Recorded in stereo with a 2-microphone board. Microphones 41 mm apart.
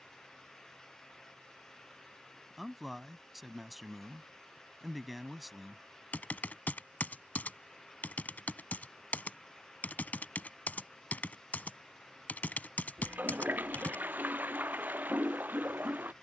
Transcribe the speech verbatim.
"I'm Fly," said Master Moon, and began whistling.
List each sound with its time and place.
2.6 s a man speaking: centre (ahead or behind)
6.1 s typing on a keyboard: 50° left (ahead or behind)
13.0 s a toilet flushing: 50° right (ahead or behind)